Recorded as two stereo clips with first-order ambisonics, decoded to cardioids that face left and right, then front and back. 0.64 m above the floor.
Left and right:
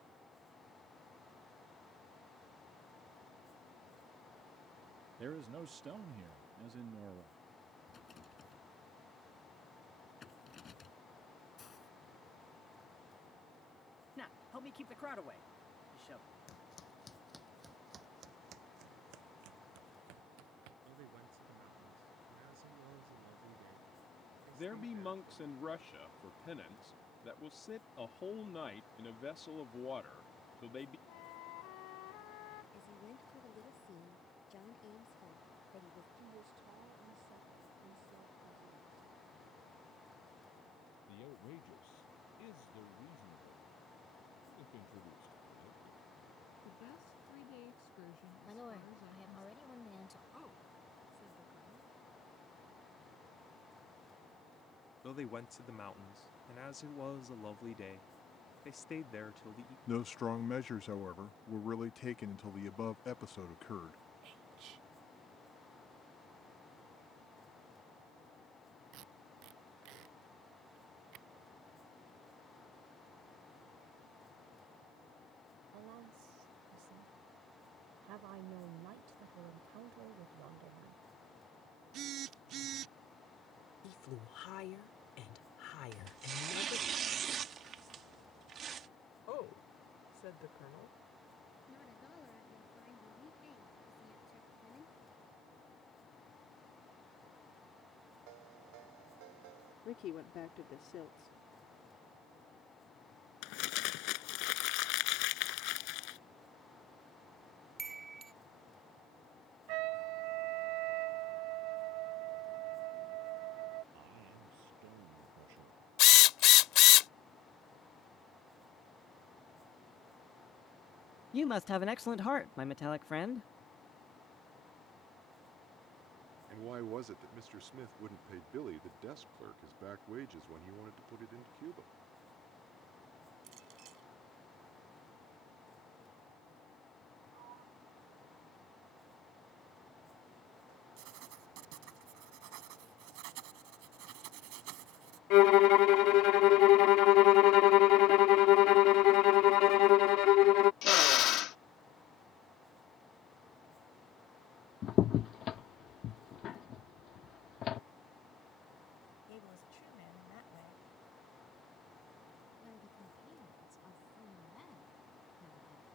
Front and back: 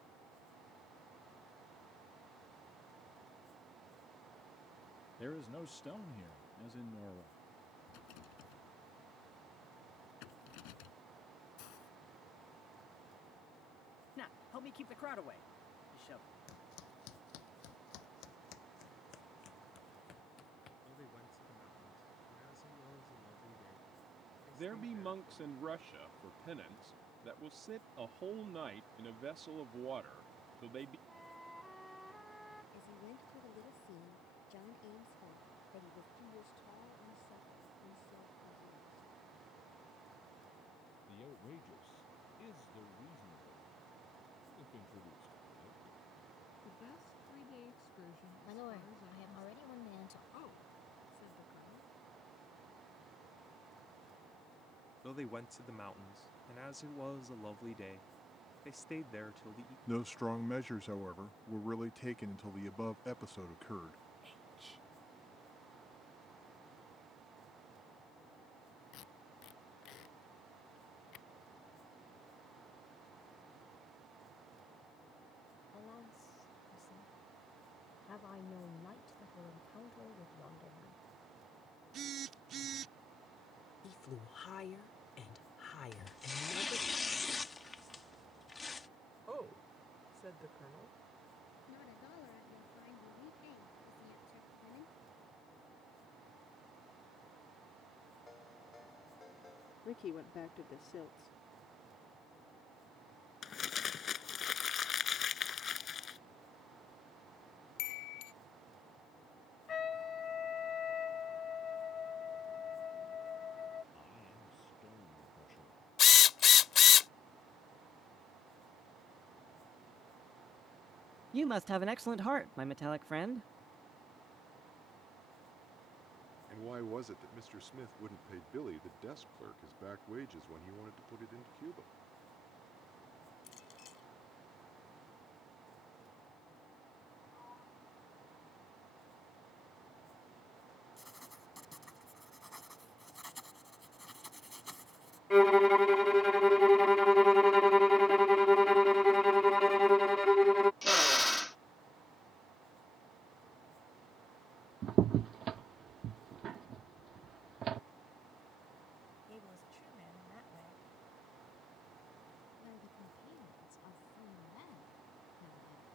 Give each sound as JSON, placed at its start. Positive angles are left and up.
{"t": 5.2, "sound": "a man speaking", "azimuth_deg": -85}
{"t": 7.9, "sound": "a rattle", "azimuth_deg": 20}
{"t": 11.6, "sound": "a hiss", "azimuth_deg": 25}
{"t": 14.2, "sound": "a man speaking", "azimuth_deg": 15}
{"t": 16.5, "sound": "footsteps", "azimuth_deg": 40}
{"t": 20.9, "sound": "a man speaking", "azimuth_deg": -80}
{"t": 24.5, "sound": "a man speaking", "azimuth_deg": 145}
{"t": 31.1, "sound": "a flute", "azimuth_deg": 90}
{"t": 32.7, "sound": "a woman speaking", "azimuth_deg": 30}
{"t": 36.2, "sound": "a woman speaking", "azimuth_deg": -40}
{"t": 41.1, "sound": "a man speaking", "azimuth_deg": 65}
{"t": 46.6, "sound": "a woman speaking", "azimuth_deg": 65}
{"t": 48.5, "sound": "a woman speaking", "azimuth_deg": 15}
{"t": 50.3, "sound": "a woman speaking", "azimuth_deg": 5}
{"t": 55.0, "sound": "a man speaking", "azimuth_deg": 90}
{"t": 59.9, "sound": "a man speaking", "azimuth_deg": 95}
{"t": 64.2, "sound": "whispering", "azimuth_deg": -105}
{"t": 68.9, "sound": "tape being pulled", "azimuth_deg": -50}
{"t": 75.7, "sound": "a woman speaking", "azimuth_deg": -70}
{"t": 81.9, "sound": "a phone buzzing", "azimuth_deg": -130}
{"t": 83.8, "sound": "a woman speaking", "azimuth_deg": 60}
{"t": 85.9, "sound": "tearing paper", "azimuth_deg": -70}
{"t": 89.3, "sound": "a woman speaking", "azimuth_deg": 105}
{"t": 91.7, "sound": "a woman speaking", "azimuth_deg": 20}
{"t": 98.3, "sound": "a ringtone", "azimuth_deg": -80}
{"t": 99.8, "sound": "a woman speaking", "azimuth_deg": 55}
{"t": 103.4, "sound": "crumpling", "azimuth_deg": 65}
{"t": 107.8, "sound": "a chime", "azimuth_deg": -15}
{"t": 109.7, "sound": "a trumpet", "azimuth_deg": -70}
{"t": 113.9, "sound": "a man speaking", "azimuth_deg": -80}
{"t": 116.0, "sound": "a drill", "azimuth_deg": 60}
{"t": 121.3, "sound": "a man speaking", "azimuth_deg": 130}
{"t": 126.5, "sound": "a man speaking", "azimuth_deg": -125}
{"t": 133.4, "sound": "a clink", "azimuth_deg": -50}
{"t": 137.3, "sound": "a sliding door", "azimuth_deg": -80}
{"t": 141.0, "sound": "writing", "azimuth_deg": -95}
{"t": 145.3, "sound": "a violin", "azimuth_deg": 90}
{"t": 150.8, "sound": "a drill", "azimuth_deg": 90}
{"t": 154.8, "sound": "a crack", "azimuth_deg": 135}
{"t": 159.3, "sound": "a woman speaking", "azimuth_deg": 90}
{"t": 162.6, "sound": "a woman speaking", "azimuth_deg": 15}